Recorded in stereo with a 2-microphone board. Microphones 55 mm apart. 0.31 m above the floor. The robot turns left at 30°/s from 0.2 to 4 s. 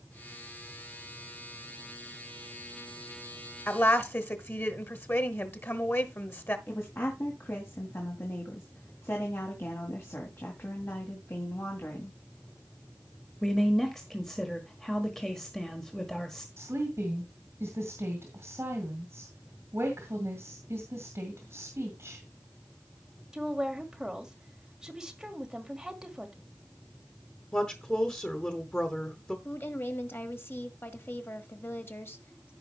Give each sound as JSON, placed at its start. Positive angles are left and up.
{"t": 3.7, "sound": "a woman speaking", "side_deg": 40, "distance_m": 1.5}
{"t": 6.7, "sound": "a woman speaking", "side_deg": 50, "distance_m": 2.0}
{"t": 13.4, "sound": "a man speaking", "side_deg": 10, "distance_m": 1.5}
{"t": 16.6, "sound": "a woman speaking", "side_deg": -50, "distance_m": 2.5}
{"t": 23.3, "sound": "a woman speaking", "side_deg": -10, "distance_m": 1.7}
{"t": 27.5, "sound": "a woman speaking", "side_deg": 20, "distance_m": 1.1}
{"t": 29.4, "sound": "a woman speaking", "side_deg": 45, "distance_m": 1.3}